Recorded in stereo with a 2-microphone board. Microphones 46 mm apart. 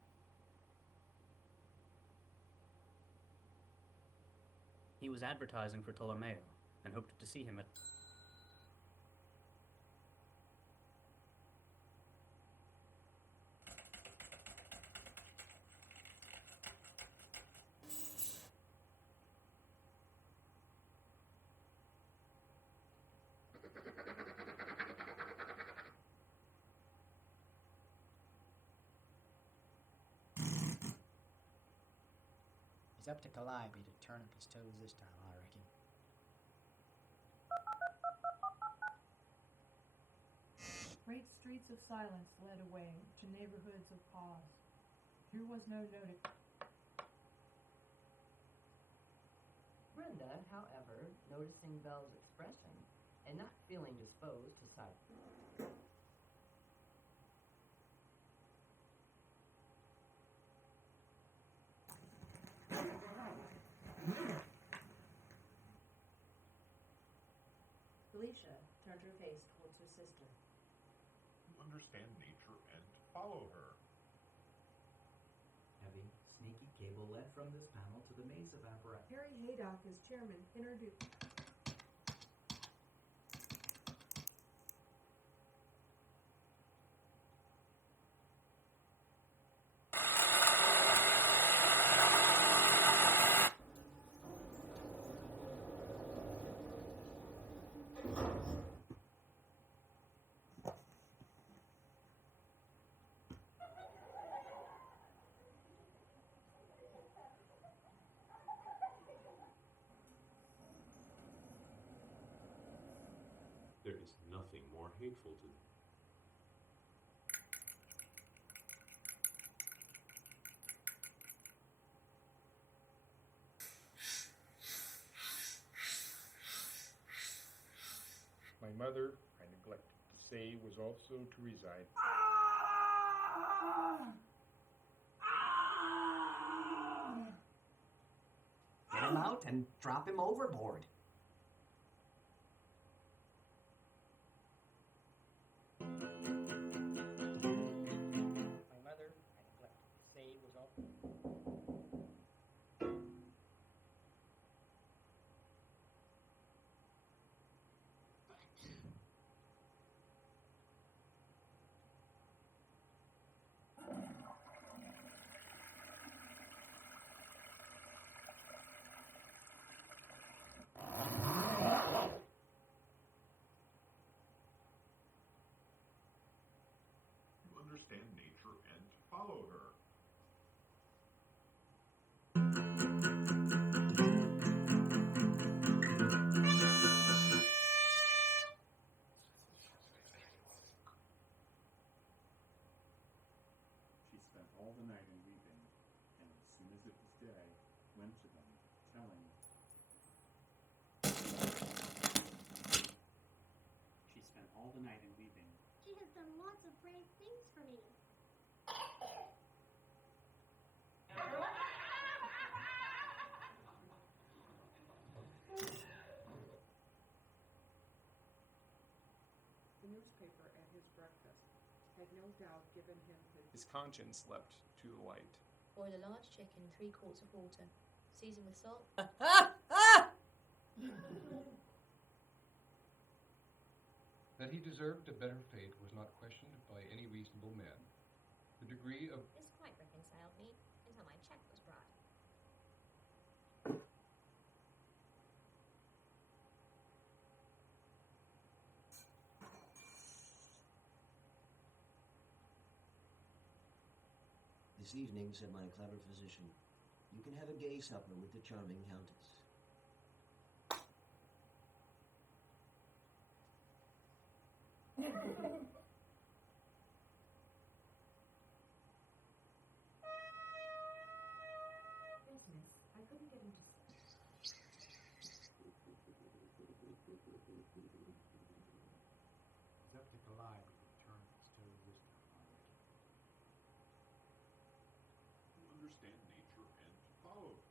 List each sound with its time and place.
5.0 s a man speaking: 10° right (ahead or behind), 0.9 m
7.7 s a bell: 25° left (ahead or behind), 1.1 m
13.6 s typing on a keyboard: 45° right (ahead or behind), 1.0 m
17.8 s keys jangling: 10° left (ahead or behind), 0.7 m
23.5 s writing: 10° right (ahead or behind), 1.9 m
30.4 s a drill: 60° right (ahead or behind), 2 m
33.0 s a man speaking: 10° left (ahead or behind), 1.5 m
37.5 s a phone buzzing: 10° right (ahead or behind), 0.7 m
41.1 s a woman speaking: 55° right (ahead or behind), 2.5 m
46.2 s knocking: 25° right (ahead or behind), 0.7 m
49.9 s a woman speaking: 30° left (ahead or behind), 1.5 m
55.1 s a drawer: 80° right, 1.7 m
61.9 s a zipper: 80° right, 2 m
68.1 s a woman speaking: 70° right (ahead or behind), 4.5 m
71.5 s a man speaking: 40° left (ahead or behind), 1.4 m
75.8 s a man speaking: 50° right (ahead or behind), 3.5 m
79.1 s a woman speaking: 70° right (ahead or behind), 4.5 m
81.0 s typing on a keyboard: 10° left (ahead or behind), 1.2 m
83.3 s a crack: 80° left, 0.5 m
89.9 s sawing: 50° left (ahead or behind), 0.6 m
93.6 s a sliding door: 25° left (ahead or behind), 3 m
98.9 s a thud: 75° right (ahead or behind), 1.3 m
103.6 s laughter: 35° left (ahead or behind), 1.8 m
109.9 s a sliding door: 50° right (ahead or behind), 1.2 m
113.8 s a man speaking: 15° left (ahead or behind), 3.5 m
117.3 s a bell: 40° right (ahead or behind), 1.0 m
123.6 s a bird: 5° right (ahead or behind), 1.3 m
128.6 s a man speaking: 25° right (ahead or behind), 1.3 m
132.0 s a scream: 65° right (ahead or behind), 3.5 m
138.9 s a man speaking: 15° left (ahead or behind), 2.5 m
145.8 s a guitar: 45° right (ahead or behind), 2 m
148.7 s a man speaking: 25° right (ahead or behind), 1.5 m
150.8 s knocking: 40° right (ahead or behind), 1.1 m
152.8 s a piano: 10° right (ahead or behind), 4 m
158.3 s a sneeze: 20° right (ahead or behind), 2.5 m
163.8 s a toilet flushing: 40° left (ahead or behind), 0.8 m
170.8 s a zipper: 35° left (ahead or behind), 3 m
177.4 s a man speaking: 30° left (ahead or behind), 3 m
182.3 s a guitar: 50° right (ahead or behind), 1.1 m
186.4 s a trumpet: 80° right, 4.5 m
189.2 s whispering: 25° right (ahead or behind), 2 m
190.9 s dripping: 25° right (ahead or behind), 3 m
194.0 s a man speaking: 70° right (ahead or behind), 4 m
199.4 s a clink: 80° right, 3 m
201.0 s crumpling: 5° left (ahead or behind), 1.2 m
204.1 s a man speaking: 25° right (ahead or behind), 4.5 m
205.8 s a woman speaking: 20° left (ahead or behind), 2.5 m
208.7 s a cough: 20° right (ahead or behind), 1.7 m
211.1 s laughter: 25° right (ahead or behind), 2 m
215.6 s a camera shutter: 15° right (ahead or behind), 3 m
219.8 s a woman speaking: 45° right (ahead or behind), 3.5 m
223.5 s a man speaking: 5° left (ahead or behind), 1.0 m
225.8 s a woman speaking: 10° right (ahead or behind), 1.6 m
229.0 s a scream: 10° right (ahead or behind), 0.9 m
230.8 s laughter: 30° right (ahead or behind), 3.5 m
234.4 s a man speaking: 25° right (ahead or behind), 1.8 m
239.3 s a woman speaking: 10° right (ahead or behind), 1.5 m
243.7 s a thud: 40° left (ahead or behind), 1.1 m
248.9 s a clunk: 60° right (ahead or behind), 4.5 m
254.8 s a man speaking: 15° right (ahead or behind), 2.5 m
260.7 s breaking glass: 20° right (ahead or behind), 4.5 m
265.0 s laughter: 40° right (ahead or behind), 1.3 m
270.0 s a trumpet: 80° right, 4.5 m
272.3 s a woman speaking: 30° left (ahead or behind), 2.5 m
273.9 s a bird: 15° right (ahead or behind), 1.5 m
275.6 s a squeak: 85° right, 3.5 m
279.8 s a man speaking: 35° right (ahead or behind), 2.5 m
285.6 s a man speaking: centre (ahead or behind), 3.5 m